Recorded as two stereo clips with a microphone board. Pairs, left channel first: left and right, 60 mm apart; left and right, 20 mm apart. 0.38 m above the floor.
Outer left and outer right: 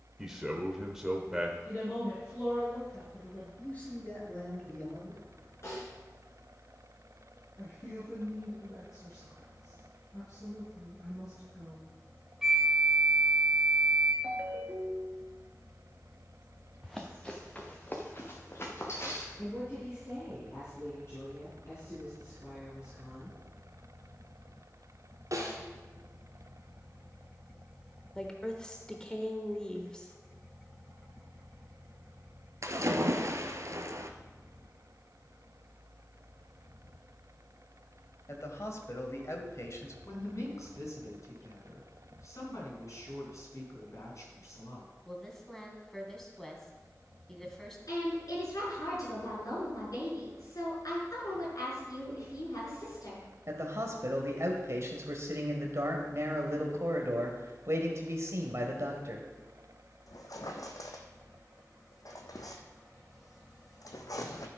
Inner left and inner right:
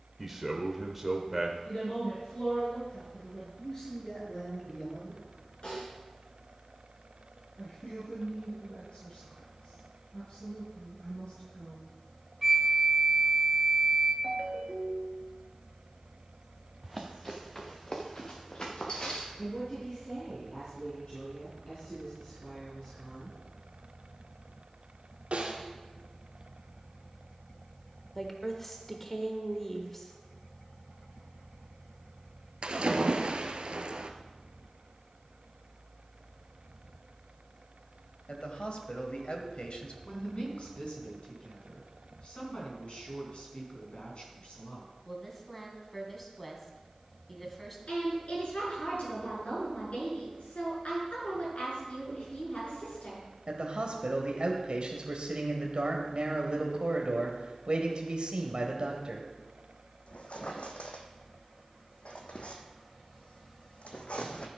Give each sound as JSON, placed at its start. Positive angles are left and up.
{"t": 0.2, "sound": "a man speaking", "side_deg": -10, "distance_m": 1.1}
{"t": 1.6, "sound": "a woman speaking", "side_deg": 60, "distance_m": 5.0}
{"t": 3.6, "sound": "a man speaking", "side_deg": 25, "distance_m": 5.5}
{"t": 5.6, "sound": "a snare drum", "side_deg": 50, "distance_m": 6.0}
{"t": 7.6, "sound": "a woman speaking", "side_deg": 60, "distance_m": 5.5}
{"t": 12.4, "sound": "a flute", "side_deg": -5, "distance_m": 1.7}
{"t": 14.2, "sound": "a ringtone", "side_deg": -25, "distance_m": 2.0}
{"t": 16.8, "sound": "running footsteps", "side_deg": 5, "distance_m": 1.9}
{"t": 19.4, "sound": "a woman speaking", "side_deg": 50, "distance_m": 4.0}
{"t": 25.3, "sound": "a snare drum", "side_deg": -65, "distance_m": 2.5}
{"t": 28.1, "sound": "a woman speaking", "side_deg": 15, "distance_m": 1.0}
{"t": 32.6, "sound": "a splash", "side_deg": -60, "distance_m": 1.0}
{"t": 38.3, "sound": "a man speaking", "side_deg": 55, "distance_m": 1.8}
{"t": 40.0, "sound": "a woman speaking", "side_deg": 60, "distance_m": 4.0}
{"t": 45.0, "sound": "a woman speaking", "side_deg": 5, "distance_m": 2.5}
{"t": 47.9, "sound": "a woman speaking", "side_deg": 80, "distance_m": 5.0}
{"t": 53.5, "sound": "a man speaking", "side_deg": -55, "distance_m": 1.3}
{"t": 60.1, "sound": "a squeak", "side_deg": 80, "distance_m": 1.4}